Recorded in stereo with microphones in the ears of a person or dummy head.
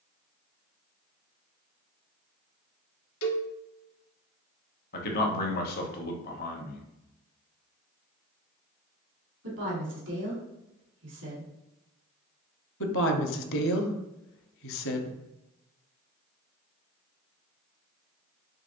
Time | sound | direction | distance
3.2 | a cowbell | 70° left (ahead or behind) | 0.7 m
4.9 | a man speaking | 55° left (ahead or behind) | 0.7 m
9.4 | a woman speaking | 70° right (ahead or behind) | 1.8 m
12.8 | a woman speaking | 60° left (ahead or behind) | 0.5 m